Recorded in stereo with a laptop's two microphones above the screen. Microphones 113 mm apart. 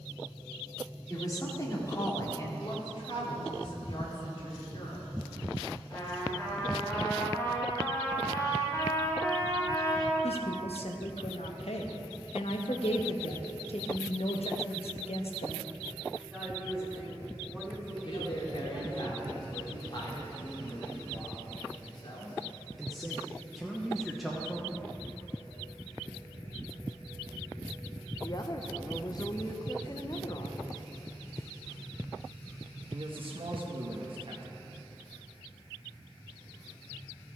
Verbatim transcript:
It was something appalling and loved travelers of the art-centered Europe. These people sent me for not pay, and I forgave the debt, taking no judgments against them. And say, can I use your telephone? The other fellow was only a clerk in another office. He has the smallest room in his town.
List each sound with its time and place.
1.1 s a woman speaking: 35° left (ahead or behind), 2 m
2.6 s a woman speaking: 55° left (ahead or behind), 3 m
5.9 s a trumpet: 30° left (ahead or behind), 3 m
10.2 s a woman speaking: 70° left (ahead or behind), 1.0 m
16.2 s a woman speaking: 10° right (ahead or behind), 3 m
18.0 s a man speaking: 50° left (ahead or behind), 3 m
22.8 s a man speaking: centre (ahead or behind), 0.7 m
28.2 s a woman speaking: 40° left (ahead or behind), 0.7 m
32.9 s a man speaking: 55° right (ahead or behind), 1.1 m